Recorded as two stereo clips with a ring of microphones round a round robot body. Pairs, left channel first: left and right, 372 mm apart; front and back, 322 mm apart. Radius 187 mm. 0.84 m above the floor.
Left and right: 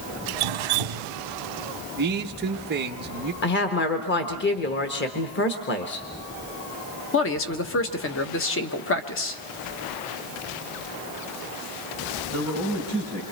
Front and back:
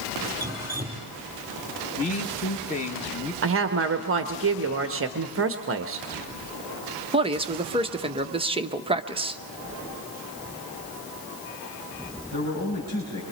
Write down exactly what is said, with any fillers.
These two things... I have my reply to give, your lordship, in the first place. Claudius was the first defender of this shameful practice. There were only two things.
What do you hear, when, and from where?
0.3 s dripping: 100° right, 1.0 m
2.0 s a man speaking: 50° right, 1.1 m
3.4 s a woman speaking: 145° left, 1.2 m
7.1 s a man speaking: 115° left, 1.2 m
12.3 s a man speaking: 40° left, 6 m